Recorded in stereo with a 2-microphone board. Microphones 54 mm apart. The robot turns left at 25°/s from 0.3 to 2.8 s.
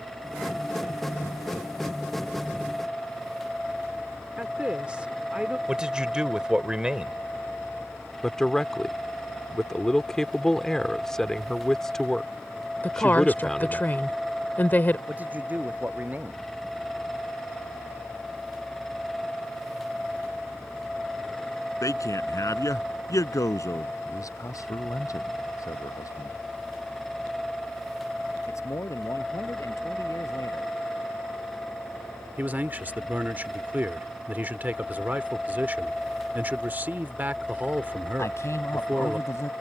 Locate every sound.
4.4 s a woman speaking: 20° right (ahead or behind)
5.7 s a man speaking: 15° right (ahead or behind)
8.2 s a man speaking: 10° left (ahead or behind)
12.8 s a woman speaking: 35° left (ahead or behind)
15.1 s a man speaking: 30° right (ahead or behind)
21.8 s a man speaking: 80° left
24.1 s a man speaking: 85° left
28.5 s a man speaking: 65° left (ahead or behind)
32.4 s a man speaking: 35° right (ahead or behind)
38.2 s a man speaking: 60° left (ahead or behind)